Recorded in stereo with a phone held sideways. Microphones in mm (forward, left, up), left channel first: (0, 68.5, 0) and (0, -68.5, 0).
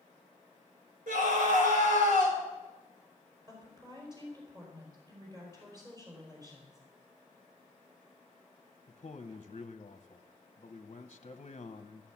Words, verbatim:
A propriety deportment in regard to our social relations. The pulling was really awful, but we went steadily on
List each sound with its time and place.
1.1 s a scream: 85° right, 4.5 m
3.5 s a woman speaking: 30° right (ahead or behind), 4.5 m
8.9 s a man speaking: 45° left (ahead or behind), 0.8 m